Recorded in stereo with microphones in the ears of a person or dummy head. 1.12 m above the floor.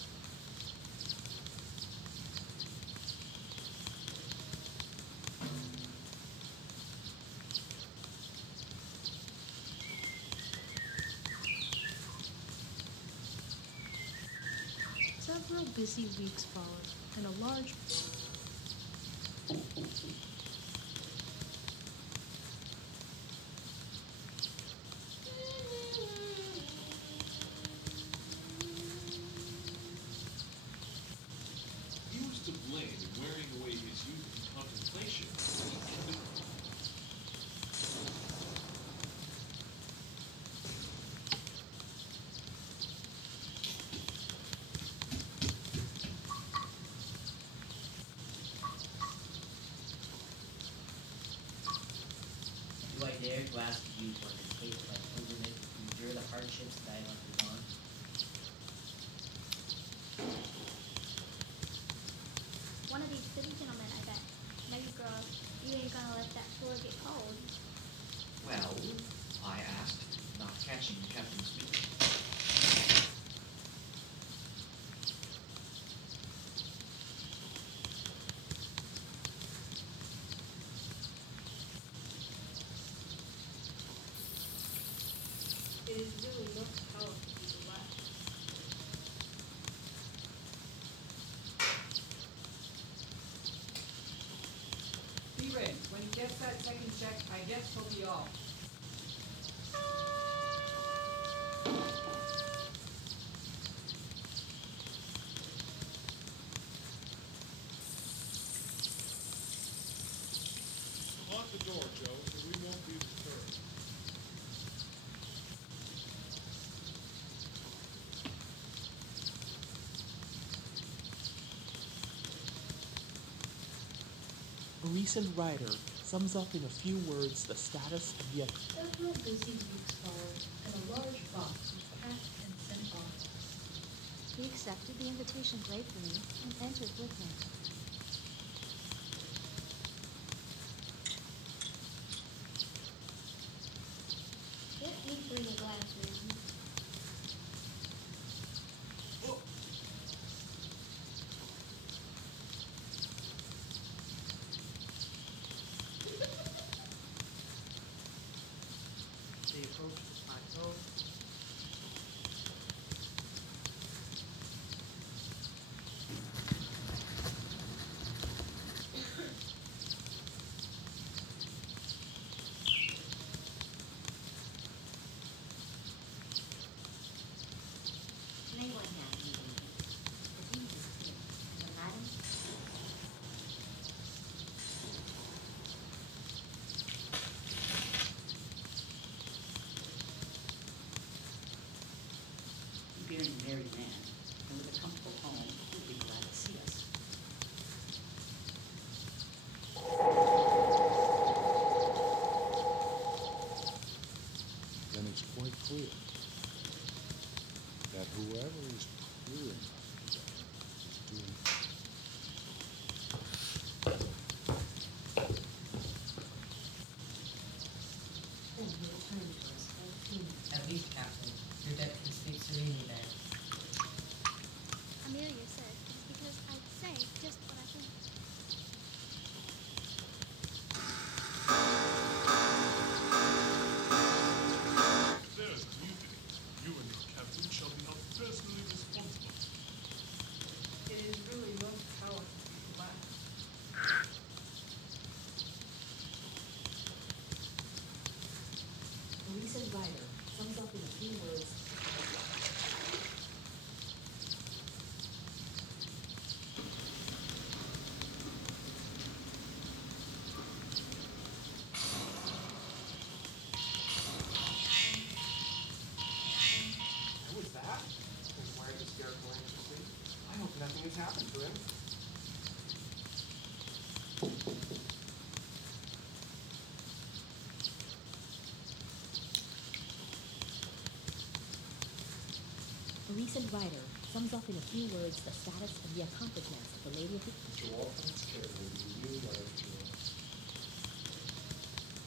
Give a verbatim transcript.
Several busy weeks followed, and a large He was to blame in wearing away his youth in contemplation. Do I dare to ask you to undertake my pilgrimage to endure the hardships that I have undergone? One of these city gentlemen, I bet. Now you girls, you ain't gonna let that floor get cold. Well, I asked, not catching the captain's meaning. It is really no power for you to laugh. Steven, when he gets that second check, I guess he'll be off. Lock the door, Joe, so we won't be disturbed. A recent writer sums up in a few words the status of the... Several busy weeks followed, and a large box was packed and sent off. He accepted the invitation gratefully and entered with him. Let me bring a glass, Raven. They approached the plateau. Anyone have anything? The deed is clear. And madam? Being a married man, and with a comfortable home, he'd be glad to see us. Then it's quite clear that whoever is clearing us today is doing Oh, you returned to us, at least, Captain. Your debt can speak serenely there. Amelia said it's because I'd say just what I think. There's mutiny. You and your captain shall be held personally responsible. It is really no power for you to laugh. A recent writer sums up in a few words. Who was that? Inquired the scarecrow anxiously. I hope nothing has happened to him. A recent writer sums up in a few words the status and the accomplishments of the Lady of the... Joel and its care will be new life to us.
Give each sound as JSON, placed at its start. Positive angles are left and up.
{"t": 5.4, "sound": "a snare drum", "side_deg": 45, "distance_m": 2.5}
{"t": 9.8, "sound": "a bird", "side_deg": -25, "distance_m": 5.0}
{"t": 15.2, "sound": "a woman speaking", "side_deg": 75, "distance_m": 0.7}
{"t": 17.9, "sound": "a chime", "side_deg": 25, "distance_m": 1.6}
{"t": 19.5, "sound": "knocking", "side_deg": 20, "distance_m": 4.0}
{"t": 25.2, "sound": "singing", "side_deg": 30, "distance_m": 5.0}
{"t": 32.1, "sound": "a man speaking", "side_deg": 35, "distance_m": 3.5}
{"t": 35.4, "sound": "an explosion", "side_deg": 20, "distance_m": 0.7}
{"t": 41.3, "sound": "tapping", "side_deg": 10, "distance_m": 0.5}
{"t": 43.6, "sound": "tape being pulled", "side_deg": 5, "distance_m": 6.5}
{"t": 46.3, "sound": "knocking", "side_deg": 25, "distance_m": 7.0}
{"t": 52.8, "sound": "a man speaking", "side_deg": -25, "distance_m": 5.0}
{"t": 57.4, "sound": "scissors", "side_deg": -5, "distance_m": 0.6}
{"t": 60.2, "sound": "an explosion", "side_deg": -5, "distance_m": 3.0}
{"t": 62.9, "sound": "a woman speaking", "side_deg": -55, "distance_m": 1.0}
{"t": 68.4, "sound": "a man speaking", "side_deg": 5, "distance_m": 6.5}
{"t": 71.7, "sound": "crumpling", "side_deg": -60, "distance_m": 1.8}
{"t": 84.1, "sound": "a running tap", "side_deg": 30, "distance_m": 1.8}
{"t": 85.9, "sound": "a woman speaking", "side_deg": 40, "distance_m": 3.5}
{"t": 91.6, "sound": "a clap", "side_deg": 50, "distance_m": 3.0}
{"t": 93.7, "sound": "hammering", "side_deg": 5, "distance_m": 5.5}
{"t": 95.4, "sound": "a man speaking", "side_deg": -70, "distance_m": 3.0}
{"t": 99.7, "sound": "a trumpet", "side_deg": -45, "distance_m": 4.0}
{"t": 101.7, "sound": "an explosion", "side_deg": -20, "distance_m": 0.6}
{"t": 107.8, "sound": "a running tap", "side_deg": 60, "distance_m": 2.5}
{"t": 111.3, "sound": "a man speaking", "side_deg": 45, "distance_m": 1.4}
{"t": 118.2, "sound": "a thud", "side_deg": 5, "distance_m": 0.6}
{"t": 124.8, "sound": "a woman speaking", "side_deg": -20, "distance_m": 0.5}
{"t": 128.7, "sound": "a woman speaking", "side_deg": -15, "distance_m": 6.5}
{"t": 134.4, "sound": "a woman speaking", "side_deg": -15, "distance_m": 0.6}
{"t": 141.1, "sound": "chewing", "side_deg": -40, "distance_m": 5.0}
{"t": 144.8, "sound": "a woman speaking", "side_deg": 25, "distance_m": 2.0}
{"t": 149.2, "sound": "a shout", "side_deg": -65, "distance_m": 2.0}
{"t": 156.1, "sound": "a giggle", "side_deg": 70, "distance_m": 1.9}
{"t": 159.5, "sound": "a man speaking", "side_deg": 65, "distance_m": 1.1}
{"t": 166.1, "sound": "writing", "side_deg": 20, "distance_m": 0.5}
{"t": 168.9, "sound": "a cough", "side_deg": -20, "distance_m": 8.5}
{"t": 172.7, "sound": "a bird", "side_deg": 65, "distance_m": 2.5}
{"t": 178.5, "sound": "a woman speaking", "side_deg": 50, "distance_m": 1.8}
{"t": 182.2, "sound": "an explosion", "side_deg": 65, "distance_m": 2.5}
{"t": 186.9, "sound": "crumpling", "side_deg": 10, "distance_m": 1.6}
{"t": 193.0, "sound": "a man speaking", "side_deg": -45, "distance_m": 2.5}
{"t": 199.8, "sound": "a whoosh", "side_deg": 5, "distance_m": 0.6}
{"t": 204.9, "sound": "a man speaking", "side_deg": -15, "distance_m": 0.5}
{"t": 211.4, "sound": "a clap", "side_deg": -80, "distance_m": 1.4}
{"t": 213.1, "sound": "footsteps", "side_deg": 20, "distance_m": 2.5}
{"t": 218.6, "sound": "a woman speaking", "side_deg": -55, "distance_m": 5.0}
{"t": 220.5, "sound": "a man speaking", "side_deg": -30, "distance_m": 7.0}
{"t": 223.3, "sound": "a running tap", "side_deg": -55, "distance_m": 0.8}
{"t": 225.0, "sound": "a woman speaking", "side_deg": -40, "distance_m": 0.5}
{"t": 230.7, "sound": "a chime", "side_deg": -75, "distance_m": 3.0}
{"t": 235.2, "sound": "a man speaking", "side_deg": -75, "distance_m": 1.9}
{"t": 240.9, "sound": "a woman speaking", "side_deg": -35, "distance_m": 5.5}
{"t": 243.7, "sound": "breathing", "side_deg": 60, "distance_m": 0.5}
{"t": 249.2, "sound": "a woman speaking", "side_deg": -15, "distance_m": 4.0}
{"t": 251.7, "sound": "a splash", "side_deg": -35, "distance_m": 0.9}
{"t": 256.6, "sound": "hammering", "side_deg": 65, "distance_m": 1.6}
{"t": 261.7, "sound": "an explosion", "side_deg": 15, "distance_m": 5.0}
{"t": 263.5, "sound": "an alarm", "side_deg": -45, "distance_m": 4.5}
{"t": 267.2, "sound": "a man speaking", "side_deg": 30, "distance_m": 3.0}
{"t": 271.7, "sound": "a camera shutter", "side_deg": 60, "distance_m": 1.2}
{"t": 274.2, "sound": "knocking", "side_deg": -10, "distance_m": 1.2}
{"t": 278.9, "sound": "a crack", "side_deg": -25, "distance_m": 0.7}
{"t": 283.1, "sound": "a woman speaking", "side_deg": 40, "distance_m": 0.5}
{"t": 287.4, "sound": "a man speaking", "side_deg": -25, "distance_m": 4.5}